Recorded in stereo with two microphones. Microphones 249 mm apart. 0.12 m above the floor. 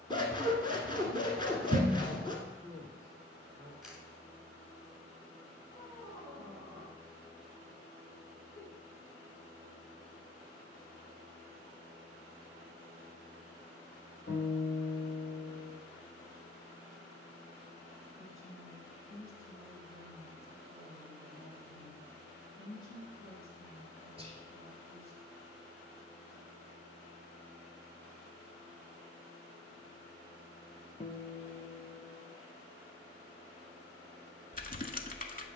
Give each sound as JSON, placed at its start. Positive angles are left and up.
{"t": 0.1, "sound": "scissors", "side_deg": 20, "distance_m": 1.2}
{"t": 2.5, "sound": "a man speaking", "side_deg": 10, "distance_m": 2.0}
{"t": 3.8, "sound": "a camera shutter", "side_deg": 0, "distance_m": 1.3}
{"t": 5.7, "sound": "a squeak", "side_deg": 25, "distance_m": 3.0}
{"t": 8.6, "sound": "a giggle", "side_deg": 50, "distance_m": 3.5}
{"t": 14.3, "sound": "a guitar", "side_deg": 60, "distance_m": 3.0}
{"t": 18.2, "sound": "a woman speaking", "side_deg": 55, "distance_m": 3.0}
{"t": 24.2, "sound": "whispering", "side_deg": -25, "distance_m": 1.8}
{"t": 31.0, "sound": "a guitar", "side_deg": 25, "distance_m": 0.6}
{"t": 34.5, "sound": "typing on a keyboard", "side_deg": 35, "distance_m": 0.5}